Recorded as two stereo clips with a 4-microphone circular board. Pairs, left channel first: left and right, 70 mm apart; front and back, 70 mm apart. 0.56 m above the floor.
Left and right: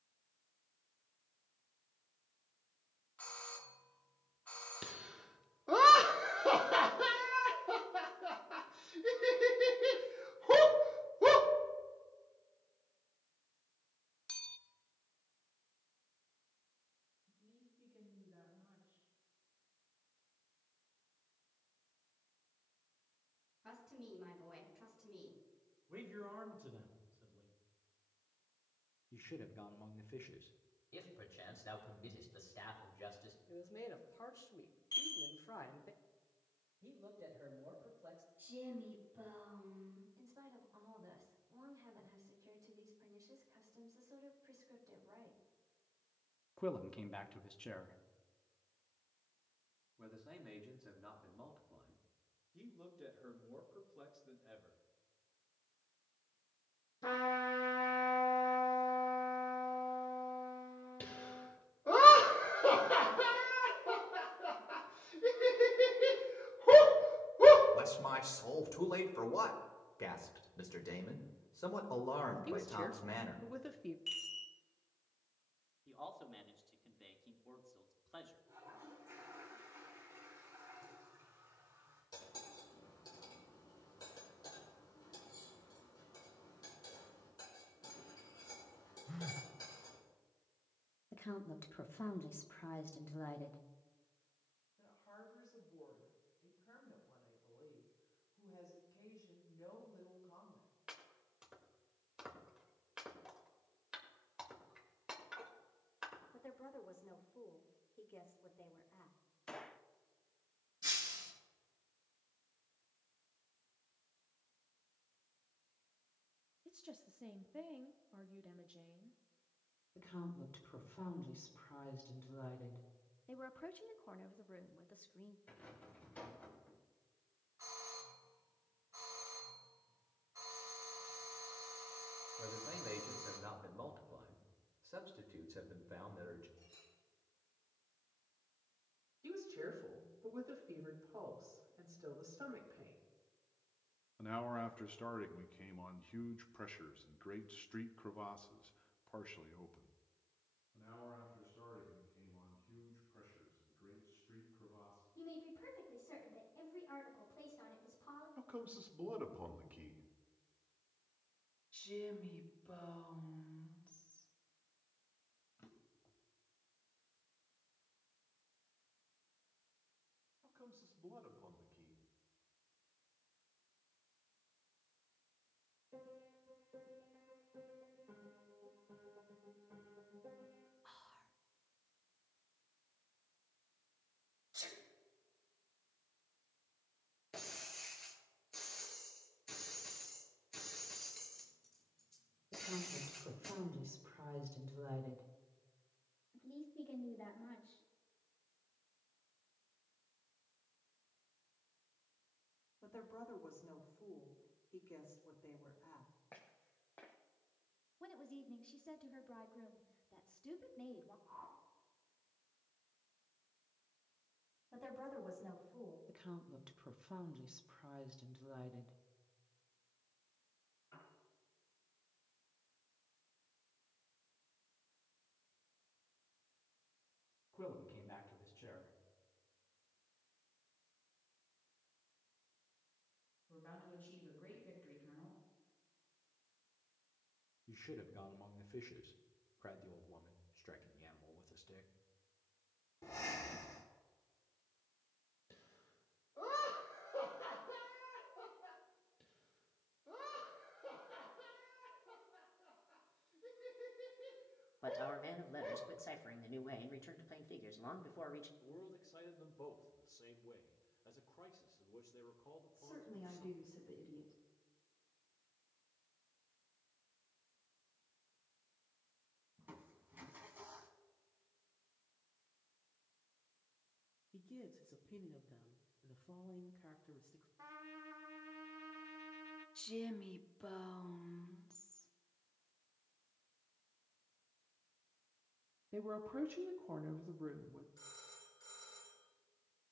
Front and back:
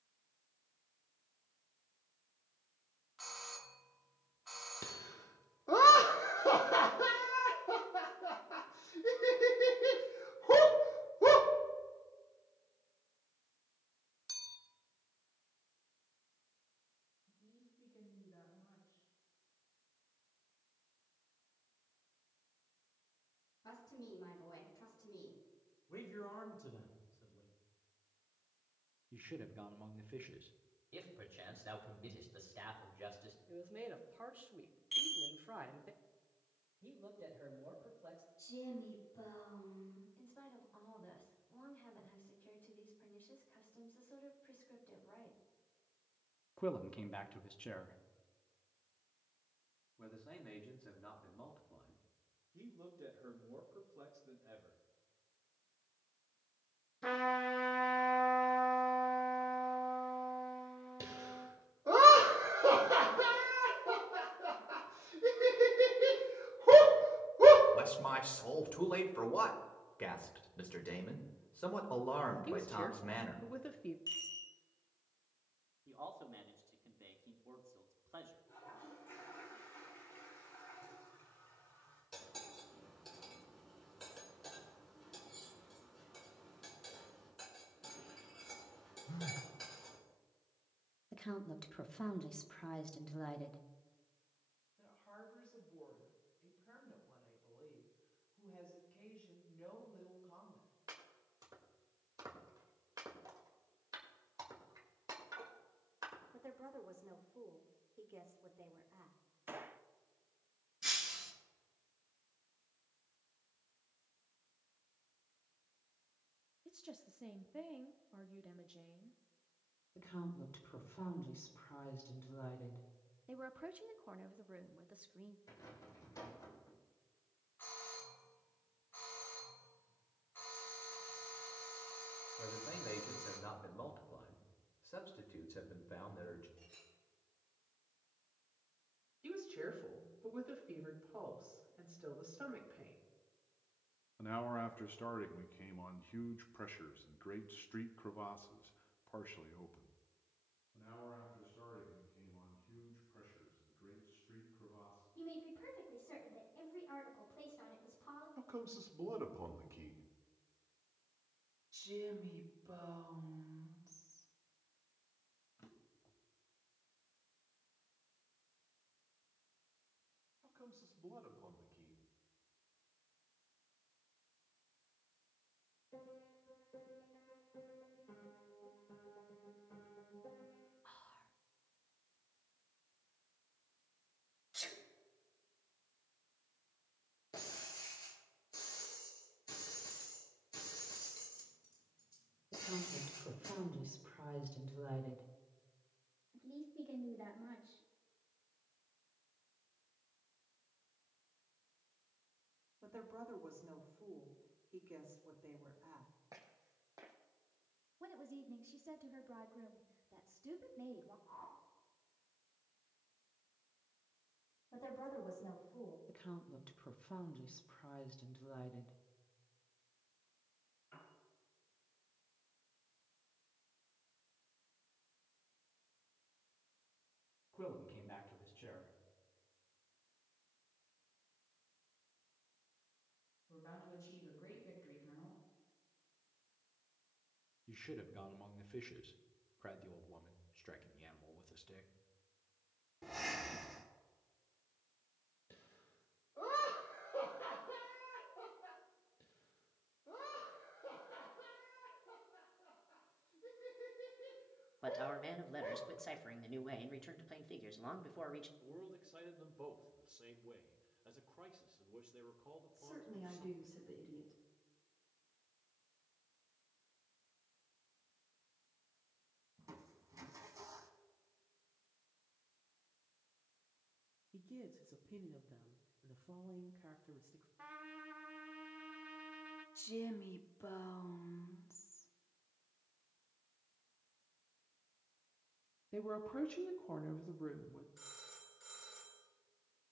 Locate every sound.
3.2 s a doorbell: 90° left, 1.2 m
4.8 s laughter: 10° right, 0.9 m
14.3 s a bell: 165° left, 0.6 m
17.3 s a woman speaking: 35° right, 6 m
23.6 s a woman speaking: 5° right, 6.5 m
25.9 s a man speaking: 30° right, 2 m
29.1 s a man speaking: 125° left, 0.9 m
30.9 s a man speaking: 130° left, 2.5 m
33.5 s a man speaking: 120° left, 1.1 m
34.9 s a chime: 90° left, 5.5 m
36.8 s a man speaking: 135° right, 4 m
38.4 s a woman speaking: 30° right, 6 m
40.2 s a woman speaking: 60° right, 4.5 m
46.6 s a man speaking: 35° left, 0.8 m
50.0 s a man speaking: 25° right, 1.2 m
52.5 s a man speaking: 170° right, 1.3 m
57.0 s a trumpet: 80° left, 3 m
61.0 s laughter: 150° left, 1.9 m
67.7 s a man speaking: 65° left, 1.6 m
72.5 s a woman speaking: 10° left, 0.7 m
74.1 s a chime: 5° right, 1.5 m
75.9 s a man speaking: straight behind, 1.3 m
78.5 s a toilet flushing: 50° right, 6 m
82.1 s cutlery clinking: 85° left, 4 m
89.1 s a phone buzzing: straight ahead, 0.8 m
91.1 s a woman speaking: 70° left, 0.9 m
94.8 s a woman speaking: 70° left, 5 m
100.9 s chopping: 165° right, 1.7 m
106.3 s a woman speaking: 140° left, 1.5 m
109.5 s a gunshot: 160° left, 0.6 m
110.8 s breaking glass: 100° right, 3 m
116.7 s a woman speaking: 125° right, 0.6 m
120.0 s a woman speaking: 40° left, 1.9 m
123.3 s a woman speaking: 130° left, 0.6 m
125.5 s a rattle: 25° left, 2.5 m
127.6 s a doorbell: 55° right, 4 m
132.4 s a man speaking: 45° right, 1.8 m
136.6 s a clink: 70° left, 6 m
139.2 s a woman speaking: 110° right, 3 m
144.2 s a man speaking: 30° left, 0.8 m
150.7 s a man speaking: 45° left, 5.5 m
155.2 s a woman speaking: 50° left, 5.5 m
158.4 s a man speaking: 150° right, 1.5 m
161.7 s a woman speaking: 160° left, 2.5 m
165.6 s a drawer: 45° left, 1.4 m
170.4 s a man speaking: 140° right, 3 m
175.9 s a piano: 40° right, 5.5 m
180.8 s whispering: 5° left, 0.6 m
184.5 s a sneeze: 90° right, 2.5 m
187.3 s breaking glass: 5° left, 3 m
192.5 s a woman speaking: 125° right, 2 m
196.3 s a woman speaking: 130° left, 2 m
202.8 s a woman speaking: 135° left, 1.9 m
206.3 s footsteps: 150° left, 1.8 m
208.0 s a woman speaking: 160° left, 1.4 m
211.3 s a whoosh: 25° right, 2 m
214.7 s a woman speaking: 5° right, 4.5 m
216.1 s a woman speaking: 30° right, 0.8 m
220.9 s a piano: 55° left, 6 m
227.5 s a man speaking: 50° left, 3.5 m
233.5 s a woman speaking: 30° left, 4.5 m
237.7 s a man speaking: 75° left, 1.0 m
243.0 s breathing: 90° left, 1.8 m
245.5 s laughter: 50° left, 3 m
249.2 s laughter: 10° left, 1.7 m
254.8 s a man speaking: 80° left, 1.1 m
258.6 s a man speaking: 105° left, 1.4 m
262.7 s a woman speaking: 95° left, 3.5 m
269.6 s crushing: 150° right, 1.1 m
274.3 s a woman speaking: 145° left, 0.8 m
277.6 s a trumpet: 115° right, 0.9 m
279.8 s a woman speaking: 15° left, 0.8 m
285.9 s a woman speaking: 55° right, 0.7 m
288.0 s a phone ringing: 95° left, 5 m